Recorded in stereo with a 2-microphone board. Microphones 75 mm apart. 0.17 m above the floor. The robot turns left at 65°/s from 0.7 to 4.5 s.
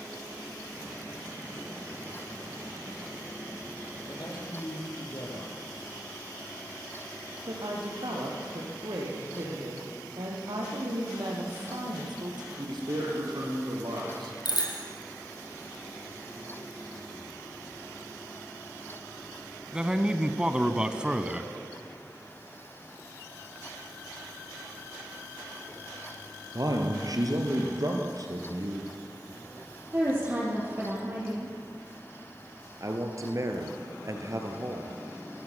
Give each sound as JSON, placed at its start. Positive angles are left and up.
{"t": 4.1, "sound": "a man speaking", "side_deg": 65, "distance_m": 6.5}
{"t": 7.5, "sound": "a woman speaking", "side_deg": -80, "distance_m": 6.5}
{"t": 12.6, "sound": "a man speaking", "side_deg": -75, "distance_m": 7.0}
{"t": 14.4, "sound": "a bicycle bell", "side_deg": 60, "distance_m": 4.0}
{"t": 19.7, "sound": "a man speaking", "side_deg": -10, "distance_m": 1.3}
{"t": 26.5, "sound": "a man speaking", "side_deg": -55, "distance_m": 3.5}
{"t": 29.9, "sound": "a woman speaking", "side_deg": -30, "distance_m": 4.5}
{"t": 32.8, "sound": "a man speaking", "side_deg": -45, "distance_m": 2.5}